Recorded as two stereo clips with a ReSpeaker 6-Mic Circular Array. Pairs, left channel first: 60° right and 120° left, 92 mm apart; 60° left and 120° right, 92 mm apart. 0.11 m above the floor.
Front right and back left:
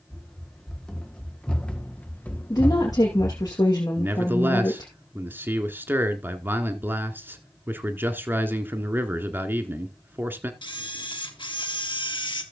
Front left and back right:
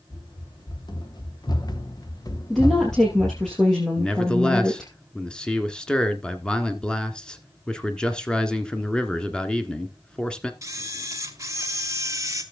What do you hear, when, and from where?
0.1 s running footsteps: 20° left, 3 m; by 3.5 s 5° right, 0.8 m
2.5 s a woman speaking: 25° right, 2.5 m
4.0 s a man speaking: 125° left, 1.3 m
10.6 s a camera shutter: 70° right, 1.2 m